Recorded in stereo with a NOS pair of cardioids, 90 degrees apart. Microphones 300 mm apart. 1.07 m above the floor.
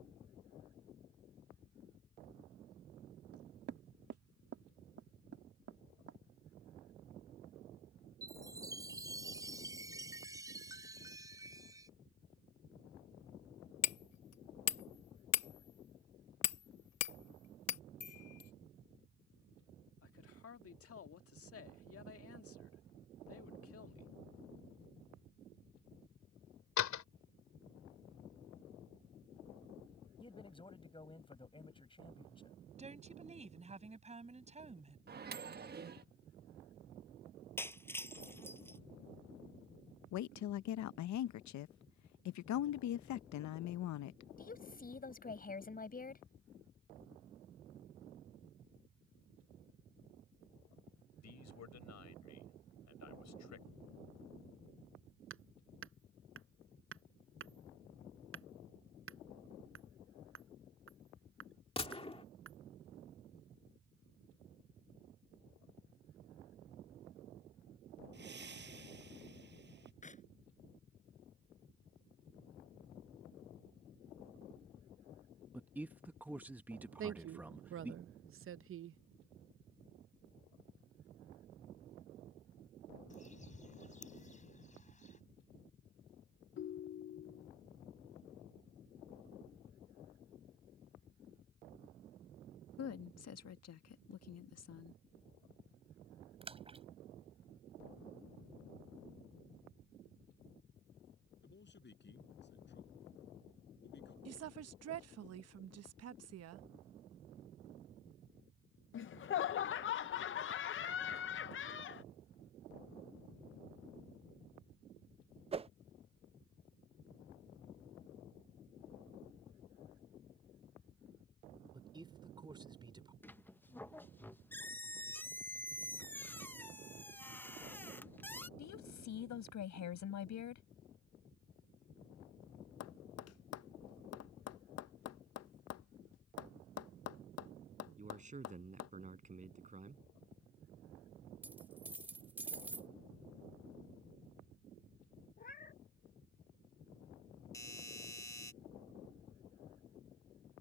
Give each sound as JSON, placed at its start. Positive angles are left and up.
{"t": 3.3, "sound": "knocking", "azimuth_deg": -50}
{"t": 8.2, "sound": "a chime", "azimuth_deg": -10}
{"t": 13.8, "sound": "hammering", "azimuth_deg": 60}
{"t": 18.0, "sound": "a chime", "azimuth_deg": 60}
{"t": 20.0, "sound": "a man speaking", "azimuth_deg": 50}
{"t": 26.8, "sound": "a door slam", "azimuth_deg": 65}
{"t": 30.2, "sound": "a man speaking", "azimuth_deg": 15}
{"t": 32.8, "sound": "a woman speaking", "azimuth_deg": -20}
{"t": 35.1, "sound": "a microwave", "azimuth_deg": -35}
{"t": 37.6, "sound": "breaking glass", "azimuth_deg": 5}
{"t": 40.1, "sound": "a woman speaking", "azimuth_deg": 70}
{"t": 44.4, "sound": "a woman speaking", "azimuth_deg": 30}
{"t": 51.2, "sound": "a man speaking", "azimuth_deg": 65}
{"t": 55.3, "sound": "hammering", "azimuth_deg": -45}
{"t": 61.8, "sound": "a gunshot", "azimuth_deg": 20}
{"t": 68.1, "sound": "breathing", "azimuth_deg": -35}
{"t": 70.0, "sound": "a clap", "azimuth_deg": 25}
{"t": 75.5, "sound": "a man speaking", "azimuth_deg": -5}
{"t": 77.0, "sound": "a woman speaking", "azimuth_deg": -45}
{"t": 83.1, "sound": "a bird", "azimuth_deg": 25}
{"t": 86.6, "sound": "a ringtone", "azimuth_deg": 45}
{"t": 92.8, "sound": "a woman speaking", "azimuth_deg": 60}
{"t": 96.4, "sound": "a splash", "azimuth_deg": -20}
{"t": 101.4, "sound": "a man speaking", "azimuth_deg": 35}
{"t": 104.2, "sound": "a woman speaking", "azimuth_deg": -55}
{"t": 108.9, "sound": "laughter", "azimuth_deg": 45}
{"t": 115.5, "sound": "a whoosh", "azimuth_deg": -20}
{"t": 121.7, "sound": "a man speaking", "azimuth_deg": -15}
{"t": 123.2, "sound": "a squeak", "azimuth_deg": 5}
{"t": 128.6, "sound": "a woman speaking", "azimuth_deg": 70}
{"t": 132.8, "sound": "tapping", "azimuth_deg": 55}
{"t": 138.0, "sound": "a man speaking", "azimuth_deg": -25}
{"t": 141.4, "sound": "a dropped coin", "azimuth_deg": -5}
{"t": 145.4, "sound": "a cat meowing", "azimuth_deg": 30}
{"t": 147.5, "sound": "a doorbell", "azimuth_deg": 10}